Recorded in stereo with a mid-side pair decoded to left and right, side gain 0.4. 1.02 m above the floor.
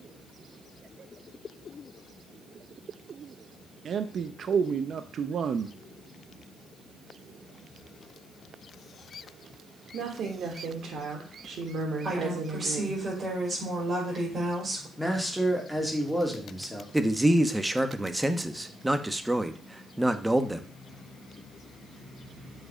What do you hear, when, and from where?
3.9 s a man speaking: 60° right, 0.7 m
9.9 s a woman speaking: 65° right, 3 m
12.0 s a woman speaking: 45° right, 5.5 m
15.0 s a man speaking: straight ahead, 3 m
16.9 s a man speaking: 10° right, 1.2 m